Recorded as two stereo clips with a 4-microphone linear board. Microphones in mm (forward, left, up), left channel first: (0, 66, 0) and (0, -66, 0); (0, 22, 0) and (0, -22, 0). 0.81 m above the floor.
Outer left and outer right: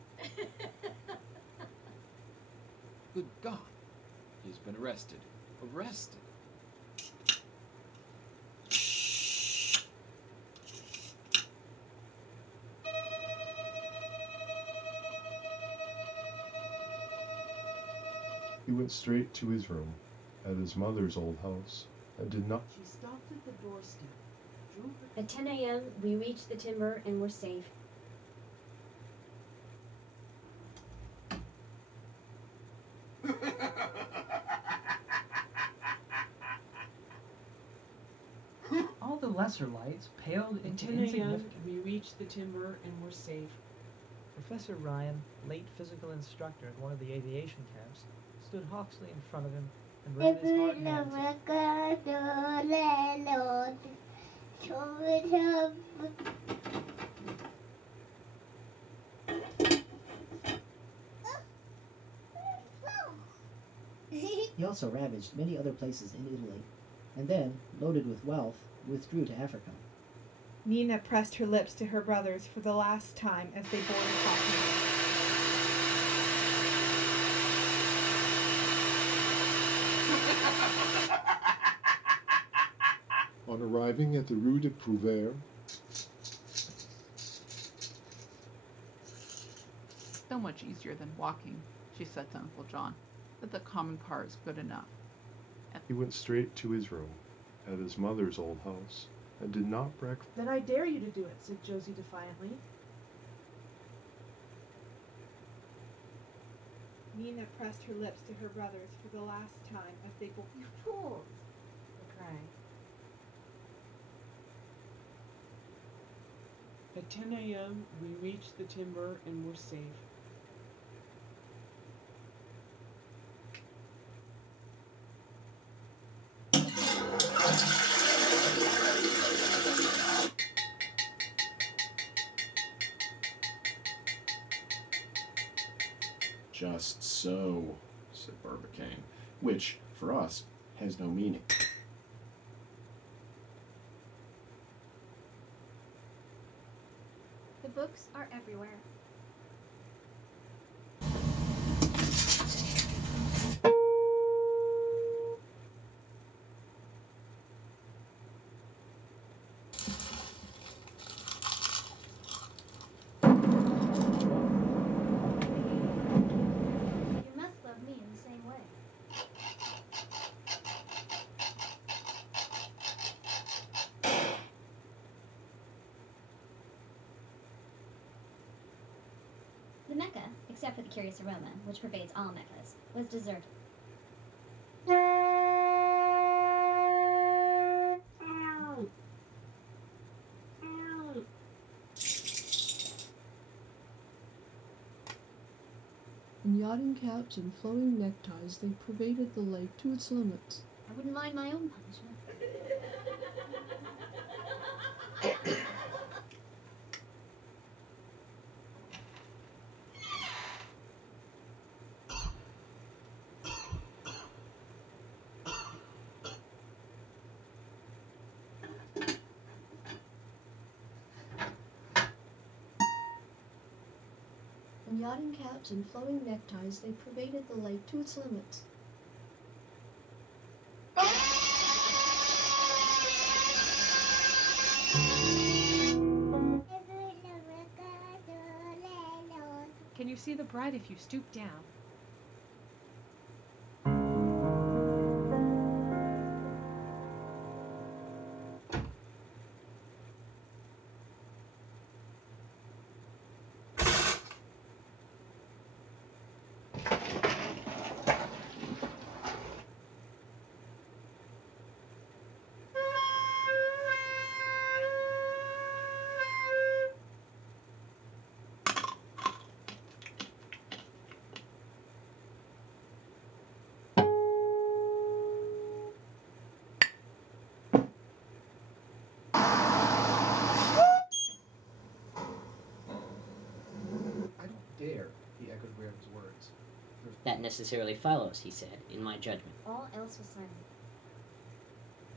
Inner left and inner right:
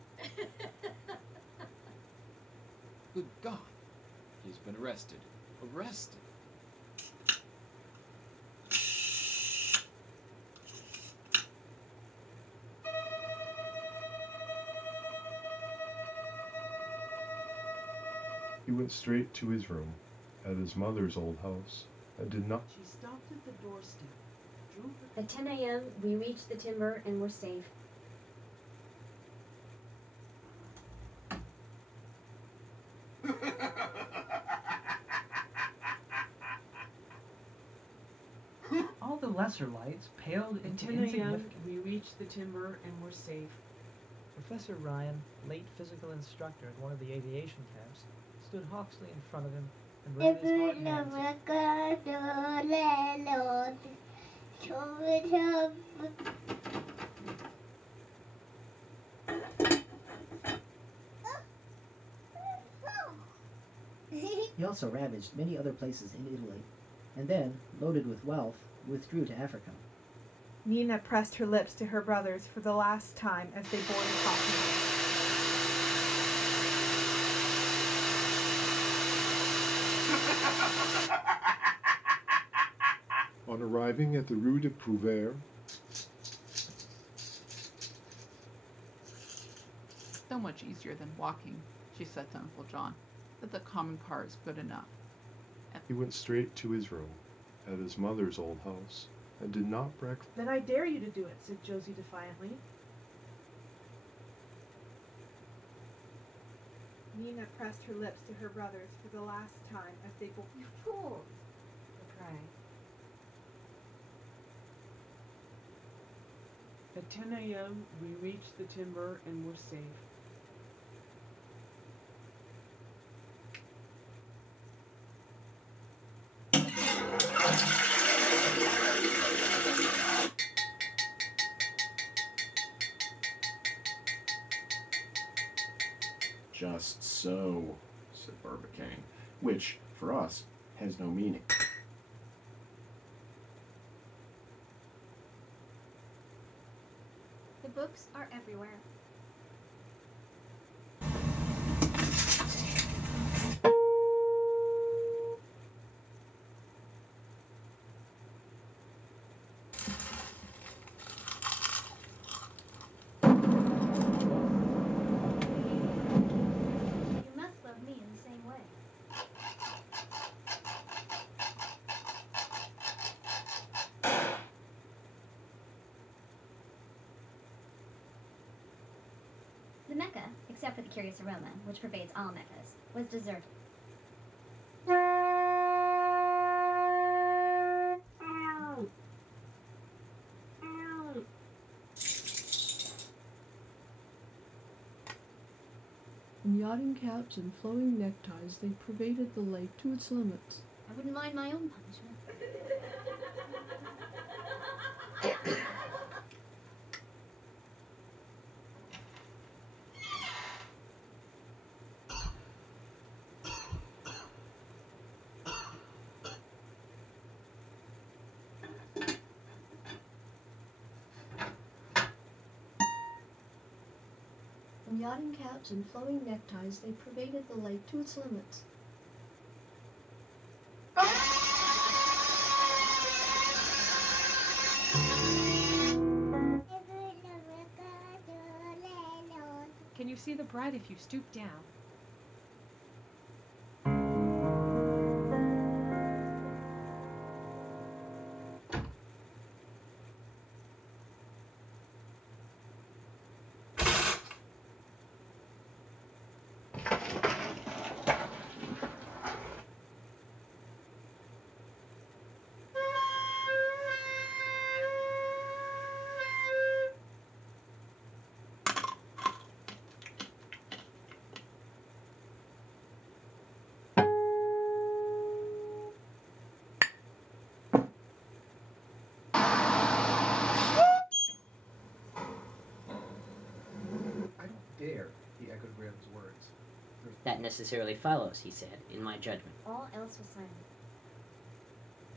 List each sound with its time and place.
0.2 s a giggle: 5° left (ahead or behind), 1.6 m
3.1 s a man speaking: 10° left (ahead or behind), 0.9 m
7.0 s a camera shutter: 60° right (ahead or behind), 1.4 m
12.8 s a violin: 50° left (ahead or behind), 0.5 m
18.7 s a man speaking: 30° left (ahead or behind), 1.1 m
22.7 s a woman speaking: 20° right (ahead or behind), 1.6 m
25.2 s a woman speaking: 55° right (ahead or behind), 2 m
30.4 s a sliding door: 70° right (ahead or behind), 1.2 m
33.2 s laughter: 20° left (ahead or behind), 1.2 m
39.0 s a man speaking: 30° right (ahead or behind), 1.1 m
40.6 s a woman speaking: 50° right (ahead or behind), 2.5 m
44.4 s a man speaking: centre (ahead or behind), 0.7 m
50.2 s singing: 20° right (ahead or behind), 2 m
56.2 s a rattle: 10° left (ahead or behind), 1.0 m
59.3 s dishes clattering: 60° left (ahead or behind), 0.8 m
61.2 s a child speaking: 55° right (ahead or behind), 0.7 m
64.6 s a man speaking: 35° right (ahead or behind), 1.2 m
70.7 s a woman speaking: 65° left (ahead or behind), 0.7 m
73.6 s a hair dryer: 10° left (ahead or behind), 0.7 m
80.1 s laughter: 50° right (ahead or behind), 2.5 m
83.5 s a man speaking: 40° left (ahead or behind), 0.6 m
85.7 s a dropped coin: 5° left (ahead or behind), 1.7 m
90.3 s a woman speaking: 5° left (ahead or behind), 0.6 m
95.9 s a man speaking: 5° left (ahead or behind), 0.7 m
100.4 s a woman speaking: 30° right (ahead or behind), 1.6 m
107.1 s a woman speaking: 55° left (ahead or behind), 0.8 m
110.5 s a woman speaking: 5° right (ahead or behind), 1.6 m
117.0 s a woman speaking: 50° right (ahead or behind), 0.8 m
123.5 s a finger snap: 15° right (ahead or behind), 1.8 m
126.5 s a toilet flushing: 35° left (ahead or behind), 0.7 m
130.4 s a bell: 10° right (ahead or behind), 1.3 m
136.5 s a man speaking: 50° right (ahead or behind), 1.4 m
141.5 s a clink: 75° left (ahead or behind), 0.7 m
147.6 s a woman speaking: 5° right (ahead or behind), 1.3 m
151.0 s writing: 45° right (ahead or behind), 1.8 m
153.6 s a guitar: 20° right (ahead or behind), 2 m
159.7 s chewing: 40° left (ahead or behind), 0.5 m
163.2 s a door slam: 15° left (ahead or behind), 0.6 m
167.2 s a woman speaking: 35° right (ahead or behind), 2 m
169.1 s an alarm clock: 70° left (ahead or behind), 1.1 m
174.0 s a gunshot: 70° left (ahead or behind), 0.8 m
179.9 s a woman speaking: 45° right (ahead or behind), 1.6 m
184.9 s a flute: 50° right (ahead or behind), 0.6 m
188.1 s a cat meowing: 50° right (ahead or behind), 1.3 m
192.0 s keys jangling: 70° right (ahead or behind), 1.2 m
195.1 s tapping: 30° left (ahead or behind), 0.9 m
196.4 s a woman speaking: 35° right (ahead or behind), 0.5 m
200.9 s a woman speaking: 5° left (ahead or behind), 2 m
202.3 s laughter: 55° right (ahead or behind), 1.7 m
205.2 s throat clearing: 5° left (ahead or behind), 1.8 m
208.8 s a squeak: 5° right (ahead or behind), 0.8 m
212.1 s a cough: 5° right (ahead or behind), 2.5 m
218.6 s dishes clattering: 10° left (ahead or behind), 1.5 m
222.8 s a guitar: 20° left (ahead or behind), 1.3 m
224.9 s a woman speaking: centre (ahead or behind), 1.8 m
231.0 s a scream: 70° right (ahead or behind), 1.5 m
234.9 s a piano: 45° right (ahead or behind), 1.1 m
236.7 s singing: 5° right (ahead or behind), 1.0 m
239.9 s a woman speaking: centre (ahead or behind), 0.9 m
243.8 s a piano: 25° right (ahead or behind), 0.7 m
248.7 s a door slam: 25° right (ahead or behind), 2 m
253.8 s tearing paper: 20° right (ahead or behind), 2 m
256.7 s running footsteps: 25° left (ahead or behind), 1.0 m; by 259.6 s 45° right (ahead or behind), 2.5 m
262.7 s a flute: 10° right (ahead or behind), 2 m
268.7 s chewing: 5° left (ahead or behind), 0.9 m
274.0 s a guitar: 40° left (ahead or behind), 0.8 m
276.8 s tapping: 70° right (ahead or behind), 0.6 m
279.3 s a shout: 20° left (ahead or behind), 0.6 m
281.1 s a sliding door: 30° left (ahead or behind), 0.5 m
284.4 s a man speaking: 35° right (ahead or behind), 2.5 m
287.2 s a man speaking: 45° right (ahead or behind), 1.0 m
289.6 s a woman speaking: 35° right (ahead or behind), 2.5 m